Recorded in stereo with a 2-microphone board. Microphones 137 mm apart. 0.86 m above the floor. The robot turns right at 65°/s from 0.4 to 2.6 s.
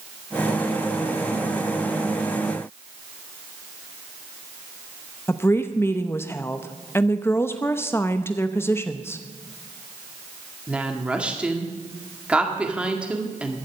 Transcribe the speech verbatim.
A brief meeting was held, and the girls were assigned to their positions. Nan rushed in, got behind him, and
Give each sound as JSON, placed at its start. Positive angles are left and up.
{"t": 5.3, "sound": "a woman speaking", "side_deg": 20, "distance_m": 0.7}
{"t": 10.7, "sound": "a woman speaking", "side_deg": -10, "distance_m": 1.8}